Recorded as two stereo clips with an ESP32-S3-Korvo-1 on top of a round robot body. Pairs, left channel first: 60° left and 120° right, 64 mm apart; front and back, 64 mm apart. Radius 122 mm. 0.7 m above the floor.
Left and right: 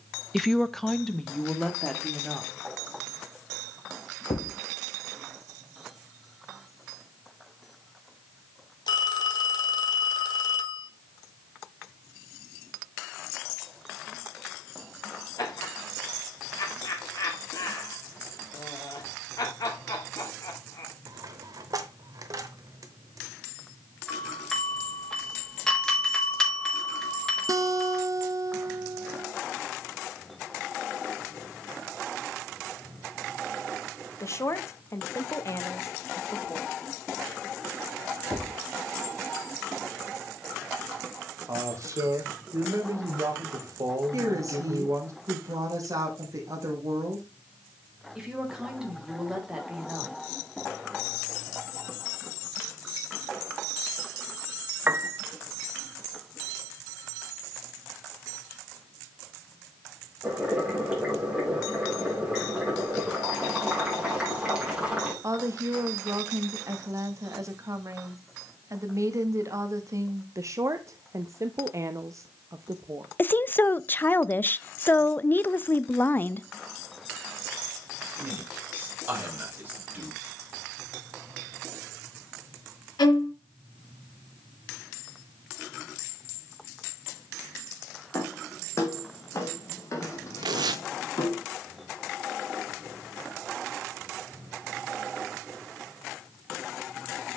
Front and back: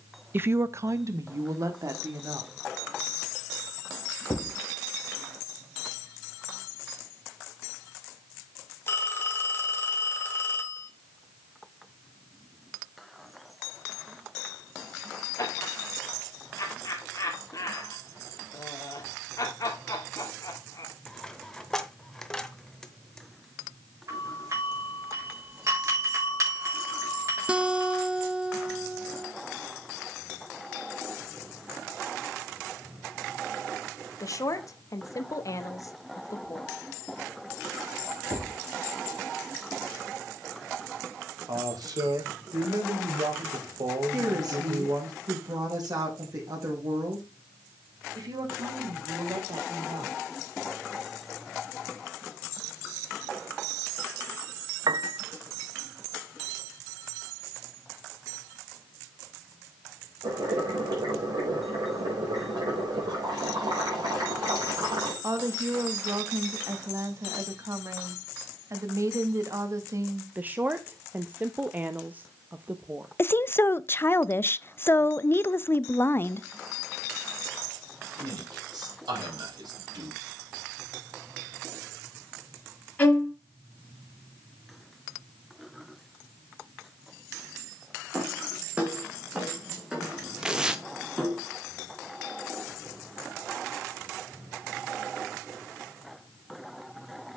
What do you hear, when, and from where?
0.3 s a woman speaking: 150° left, 0.5 m; by 2.5 s 140° left, 2.0 m
4.3 s a thud: 60° left, 1.4 m
8.9 s a phone ringing: 60° left, 1.4 m
15.4 s laughter: 40° left, 3 m
21.1 s a dropped coin: 80° right, 0.8 m
24.1 s a doorbell: 140° left, 4.5 m
27.5 s a guitar: 105° right, 0.7 m
34.2 s a woman speaking: 25° left, 1.3 m
38.3 s a thud: 175° left, 5 m
41.5 s a man speaking: 155° right, 3 m
44.1 s a woman speaking: 155° right, 4 m
48.1 s a woman speaking: 160° left, 4.5 m
54.9 s a piano: 175° left, 0.6 m
60.2 s boiling: 165° left, 5.5 m
65.2 s a woman speaking: 145° right, 1.5 m
70.3 s a woman speaking: 120° right, 0.9 m
73.2 s a woman speaking: 25° left, 0.6 m
78.2 s a man speaking: straight behind, 4.5 m
83.0 s a violin: 70° left, 3 m
88.1 s footsteps: 110° left, 3 m; by 91.4 s 85° left, 1.2 m
90.4 s tearing paper: 100° right, 0.6 m